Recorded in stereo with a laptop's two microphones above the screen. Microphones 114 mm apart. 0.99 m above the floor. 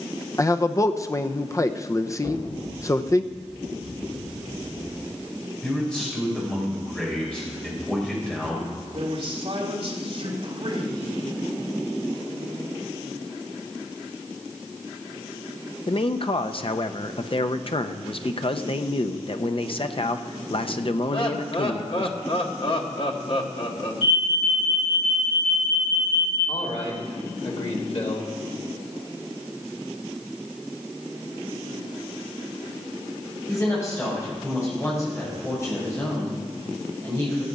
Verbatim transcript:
I have a boatswain who pipes, Lindsay, so think... Huron stood among the graves and pointed down. There was silence supreme. The main cause, however, of their return was because they knew that when they set out, Lacedaemonian opinion was... All right, agreed Phil. He's an upstart who must once have had a fortune of his own, and he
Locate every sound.
0.4 s a man speaking: 30° left (ahead or behind), 0.6 m
2.2 s an explosion: 55° left (ahead or behind), 1.6 m
5.6 s a man speaking: 5° left (ahead or behind), 4 m
8.9 s a man speaking: 60° right (ahead or behind), 2.5 m
15.9 s a man speaking: 50° left (ahead or behind), 0.7 m
21.1 s laughter: 50° left (ahead or behind), 1.6 m
24.0 s an alarm: 80° left, 6 m
26.5 s a man speaking: 65° left (ahead or behind), 2.5 m
33.5 s a woman speaking: 25° left (ahead or behind), 5 m